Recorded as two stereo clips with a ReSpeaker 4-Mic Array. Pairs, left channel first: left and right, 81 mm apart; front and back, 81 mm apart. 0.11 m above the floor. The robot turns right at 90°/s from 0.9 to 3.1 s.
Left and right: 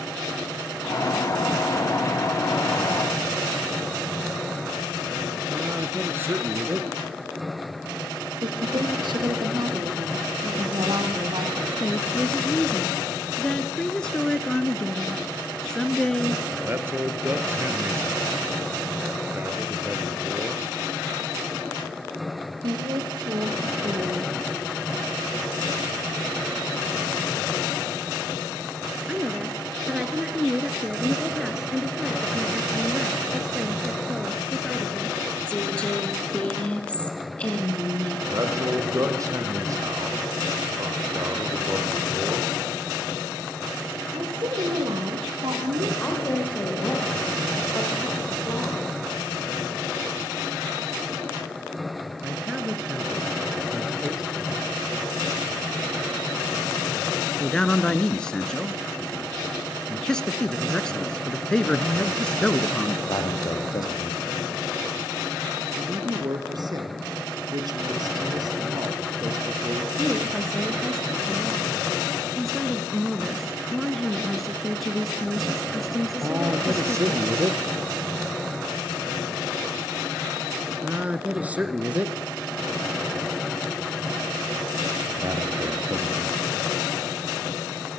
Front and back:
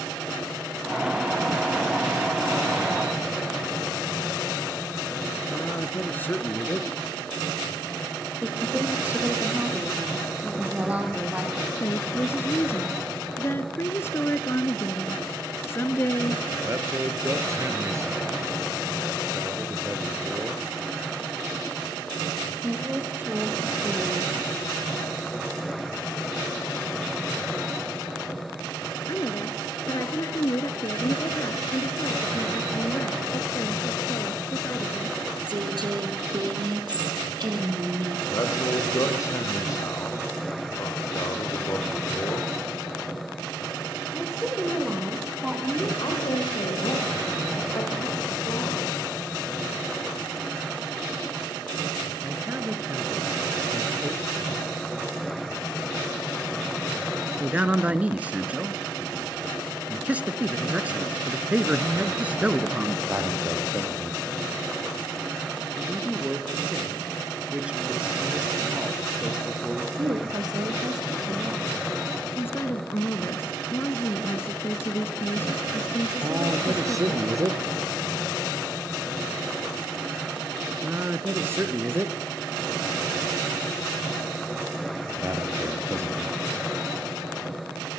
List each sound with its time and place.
5.5 s a man speaking: 50° right, 1.4 m
8.4 s a woman speaking: 110° right, 5 m
11.8 s a woman speaking: 15° left, 1.2 m
16.6 s a man speaking: 140° right, 1.6 m
22.6 s a woman speaking: 115° right, 3.5 m
29.1 s a woman speaking: 10° right, 1.5 m
35.5 s a woman speaking: 165° left, 4 m
38.3 s a man speaking: 45° right, 5.5 m
44.1 s a woman speaking: 100° right, 6.5 m
46.0 s a woman speaking: 25° left, 6.5 m
52.2 s a man speaking: 170° right, 1.6 m
57.4 s a man speaking: 150° left, 1.1 m
63.0 s a man speaking: 120° left, 3.5 m
65.8 s a man speaking: 110° right, 2.5 m
70.0 s a woman speaking: 170° left, 3 m
72.3 s a woman speaking: straight ahead, 1.3 m
76.2 s a man speaking: 140° right, 2 m
80.8 s a man speaking: 150° right, 1.3 m
85.2 s a man speaking: 135° right, 2.5 m